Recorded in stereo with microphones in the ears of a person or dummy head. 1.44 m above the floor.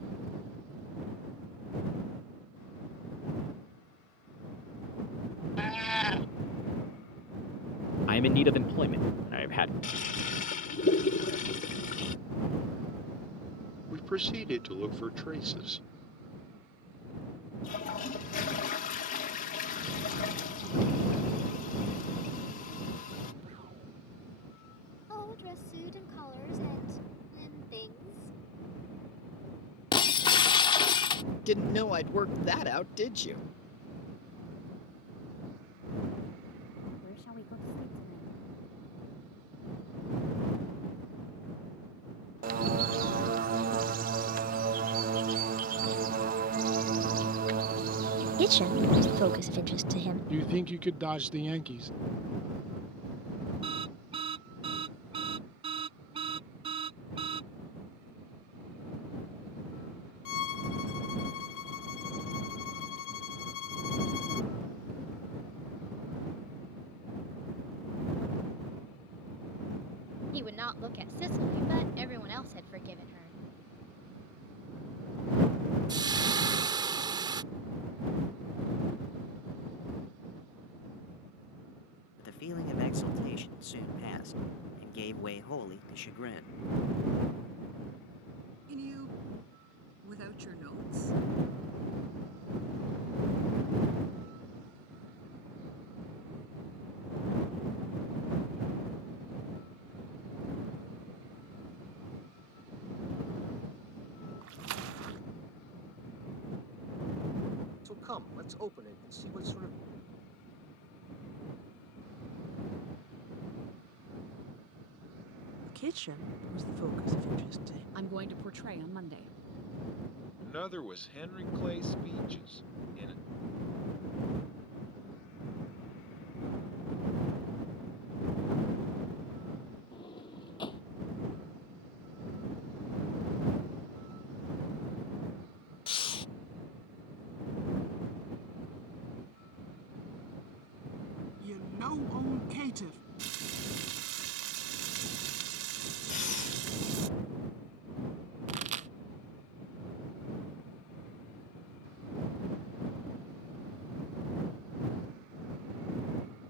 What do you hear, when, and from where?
5.6 s a cat meowing: 5° left (ahead or behind)
8.1 s a man speaking: 40° left (ahead or behind)
9.8 s a toilet flushing: 40° left (ahead or behind)
13.9 s a man speaking: 5° right (ahead or behind)
17.6 s a toilet flushing: 50° left (ahead or behind)
23.4 s an explosion: 35° right (ahead or behind)
25.1 s a woman speaking: 20° left (ahead or behind)
29.9 s breaking glass: 30° left (ahead or behind)
31.5 s a woman speaking: 45° left (ahead or behind)
37.0 s a woman speaking: 50° left (ahead or behind)
42.4 s a bird: 45° right (ahead or behind)
48.4 s a woman speaking: 50° right (ahead or behind)
50.3 s a man speaking: 5° right (ahead or behind)
53.6 s an alarm: 30° right (ahead or behind)
60.2 s a violin: 85° left
70.3 s a woman speaking: 10° right (ahead or behind)
75.9 s frying: 25° right (ahead or behind)
82.2 s a man speaking: 60° left (ahead or behind)
88.7 s a woman speaking: 70° right (ahead or behind)
104.4 s a splash: 75° right (ahead or behind)
107.8 s a man speaking: 20° right (ahead or behind)
115.7 s a woman speaking: 75° right (ahead or behind)
118.0 s a woman speaking: 75° right (ahead or behind)
120.4 s a man speaking: 10° left (ahead or behind)
129.9 s a sliding door: 30° left (ahead or behind)
135.9 s breathing: 30° left (ahead or behind)
141.4 s a woman speaking: 65° right (ahead or behind)
143.2 s frying: 85° right
146.1 s breathing: 30° left (ahead or behind)
148.5 s a pop: 40° right (ahead or behind)